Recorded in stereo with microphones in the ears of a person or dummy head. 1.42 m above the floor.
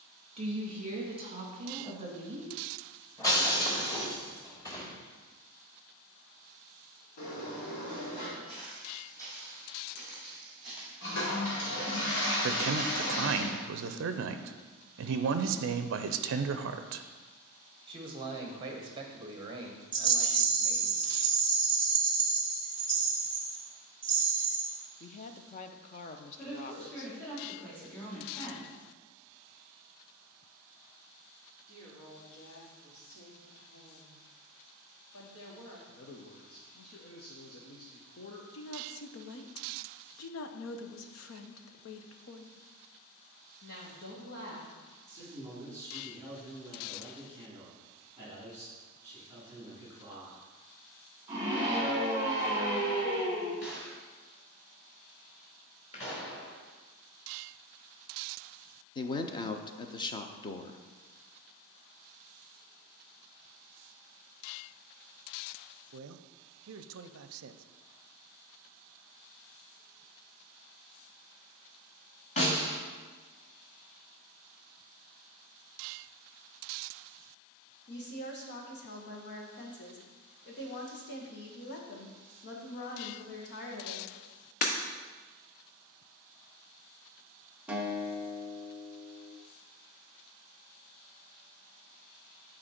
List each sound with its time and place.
0.4 s a woman speaking: 30° right (ahead or behind), 1.7 m
3.2 s breaking glass: 15° left (ahead or behind), 1.8 m
7.2 s a sliding door: 60° left (ahead or behind), 3 m
8.5 s footsteps: 25° left (ahead or behind), 2.5 m; by 10.9 s 10° right (ahead or behind), 3 m
11.0 s a toilet flushing: 70° left (ahead or behind), 1.9 m
12.4 s a man speaking: 65° right (ahead or behind), 0.5 m
17.9 s a man speaking: 25° right (ahead or behind), 1.2 m
19.9 s a rattle: 30° left (ahead or behind), 0.8 m
25.0 s a woman speaking: 40° left (ahead or behind), 0.6 m
26.4 s a woman speaking: 10° left (ahead or behind), 3 m
31.7 s a woman speaking: 80° left, 2.5 m
35.9 s a man speaking: 55° left (ahead or behind), 0.9 m
38.5 s a woman speaking: 80° left, 0.8 m
43.6 s a woman speaking: 85° left, 2.5 m
45.1 s a man speaking: 15° right (ahead or behind), 3.5 m
51.3 s a scream: 15° right (ahead or behind), 3.5 m
53.6 s a gunshot: 5° left (ahead or behind), 2.5 m
55.9 s a pop: 35° left (ahead or behind), 1.8 m
59.0 s a man speaking: 25° left (ahead or behind), 0.5 m
65.9 s a man speaking: 70° right (ahead or behind), 0.5 m
72.4 s a snare drum: 35° left (ahead or behind), 2.5 m
77.9 s a woman speaking: 65° left (ahead or behind), 1.4 m
84.6 s breaking glass: 45° left (ahead or behind), 1.1 m
87.7 s a guitar: 5° right (ahead or behind), 0.9 m